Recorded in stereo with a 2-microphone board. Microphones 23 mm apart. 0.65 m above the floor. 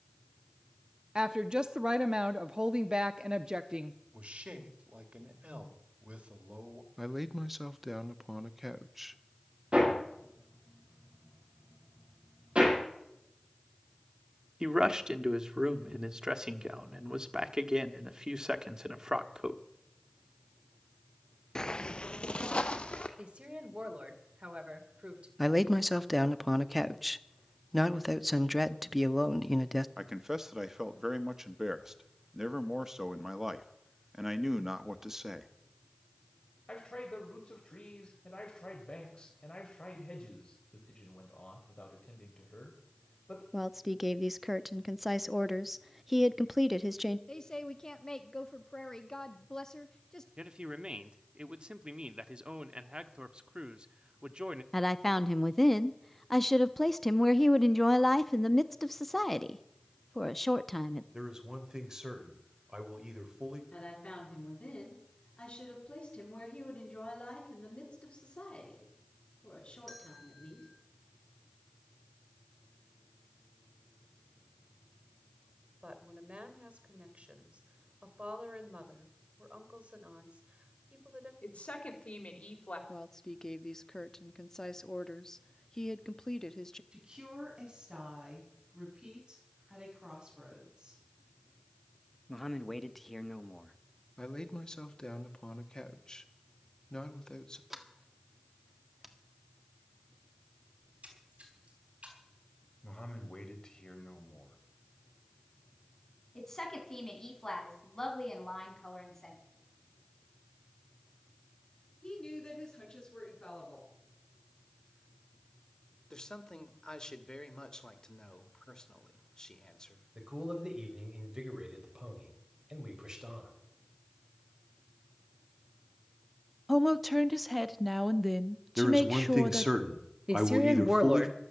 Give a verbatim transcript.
after just the right amount of holding back and objecting, was shaped like an L with a low... I laid myself down upon a couch. He rushed into his room in his dressing gown and was back again in a few seconds in a frock coat. The Syrian warlord, however, proved... I laid myself down upon a couch, not without some dread to be alone in a death... I confess that I felt very much embarrassed, never more so in my life, and I knew not what to say. I've tried the roots of trees, and I've tried banks, and I've tried hedges, the pigeon went on without attending to her. But whilst he gave these curt and concise orders, he had completed his change. They say we can't make Gopher Prairie, God bless her, just... Yet if he remained, it would simply mean that his own and Hagthorpe's crews would join it. Had I found him within, I should have placed him where he would enjoy life in the midst of society. For a short time it... There is one thing certain. I will either fully... Had I found him within, I should have placed him where he would enjoy life in the midst of society. For a short time at least. But when a man has connections, a father and mother, or uncles and aunts, people that have... Its second theme in E flat. Whilst he gave these curt and concise orders, he had completed his... To cure a sty, repeat at a crossroads. Muhammad waited to hear no more. I laid myself down upon a couch, not without... Muhammad waited to hear no more. Its second theme in E flat is lovely in line, color, and sentiment. He knew that his hunches were infallible. There's something I should very much like to know personally, she answered. The cool of the evening invigorated the pony, and we pushed on. Homo turned his head now and then to make sure that... There is one thing certain. The Syrian warlord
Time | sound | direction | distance
1.1 | a woman speaking | 40° right (ahead or behind) | 0.6 m
4.1 | a man speaking | 70° right (ahead or behind) | 2 m
7.0 | a man speaking | 10° right (ahead or behind) | 0.7 m
9.7 | hammering | 55° right (ahead or behind) | 7.5 m
14.6 | a man speaking | 30° right (ahead or behind) | 1.1 m
21.6 | footsteps | 30° left (ahead or behind) | 0.6 m
23.2 | a woman speaking | 65° right (ahead or behind) | 2.5 m
25.4 | a man speaking | 5° right (ahead or behind) | 0.7 m
30.0 | a man speaking | 20° right (ahead or behind) | 0.9 m
36.7 | a man speaking | 45° left (ahead or behind) | 2.5 m
43.5 | a woman speaking | 5° right (ahead or behind) | 0.6 m
47.3 | a woman speaking | 25° left (ahead or behind) | 0.9 m
50.4 | a man speaking | 45° right (ahead or behind) | 1.0 m
54.7 | a woman speaking | 5° left (ahead or behind) | 0.6 m
61.1 | a man speaking | 30° right (ahead or behind) | 2.5 m
63.7 | a woman speaking | 50° left (ahead or behind) | 7.5 m
69.9 | a bell | 10° left (ahead or behind) | 3.5 m
75.8 | a woman speaking | 60° right (ahead or behind) | 2.5 m
81.4 | a woman speaking | 70° left (ahead or behind) | 3 m
82.9 | a woman speaking | 20° left (ahead or behind) | 0.8 m
86.9 | a woman speaking | 40° right (ahead or behind) | 6 m
92.3 | a man speaking | 5° left (ahead or behind) | 0.9 m
94.2 | a man speaking | 30° left (ahead or behind) | 1.4 m
97.7 | a sliding door | 15° right (ahead or behind) | 1.7 m
100.8 | a splash | 80° right | 4.5 m
102.8 | a man speaking | 35° left (ahead or behind) | 3 m
106.3 | a woman speaking | 15° left (ahead or behind) | 5 m
112.0 | a woman speaking | 30° left (ahead or behind) | 8.5 m
116.1 | a man speaking | 35° left (ahead or behind) | 1.6 m
120.2 | a man speaking | 35° right (ahead or behind) | 3.5 m
126.7 | a woman speaking | 5° right (ahead or behind) | 0.7 m
128.8 | a man speaking | 20° right (ahead or behind) | 1.5 m
130.3 | a woman speaking | 40° right (ahead or behind) | 1.4 m